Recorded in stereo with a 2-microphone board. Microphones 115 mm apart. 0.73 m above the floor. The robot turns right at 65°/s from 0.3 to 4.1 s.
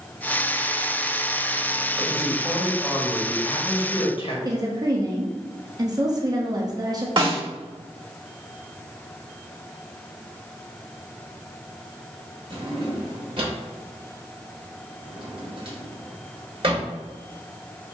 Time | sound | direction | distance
2.0 | a man speaking | 50° right | 1.5 m
4.5 | a woman speaking | 35° right (ahead or behind) | 0.7 m
7.2 | a snare drum | 50° right (ahead or behind) | 2 m
12.5 | a drawer | 50° right (ahead or behind) | 1.7 m